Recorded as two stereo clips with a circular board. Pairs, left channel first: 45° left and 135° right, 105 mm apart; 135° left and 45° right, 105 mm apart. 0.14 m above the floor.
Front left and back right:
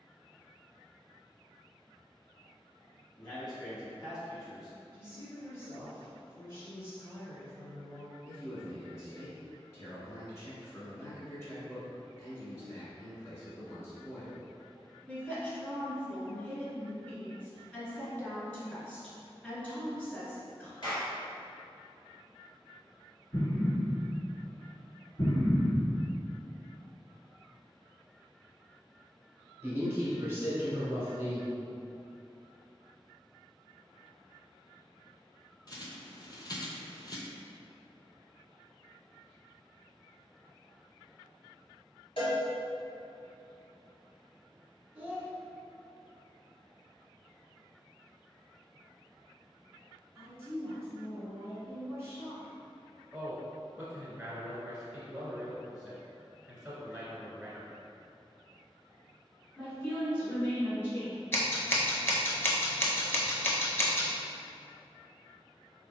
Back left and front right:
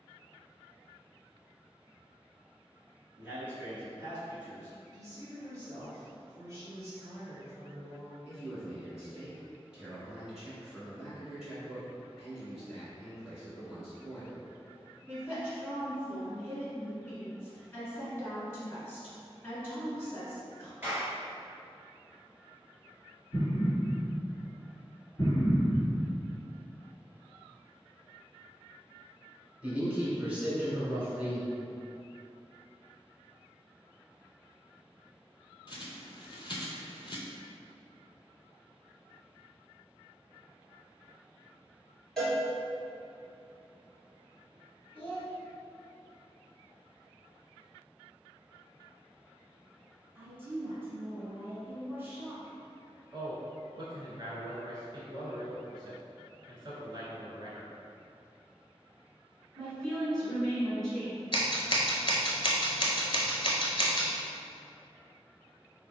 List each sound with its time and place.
3.2 s a man speaking: 20° left, 1.8 m
4.9 s a woman speaking: 5° right, 1.7 m
8.2 s a man speaking: 30° left, 1.6 m
15.1 s a woman speaking: 100° left, 1.2 m
20.8 s a clap: 25° left, 1.9 m
23.3 s an explosion: 65° left, 1.9 m
29.6 s a woman speaking: 105° right, 1.1 m
35.7 s a bird: 95° left, 0.6 m
42.2 s a cowbell: 50° left, 1.5 m
45.0 s a child speaking: 170° left, 0.7 m
50.1 s a woman speaking: 85° right, 1.3 m
53.1 s a man speaking: 60° right, 1.5 m
59.6 s a woman speaking: 55° left, 1.6 m
61.3 s scissors: 110° left, 0.7 m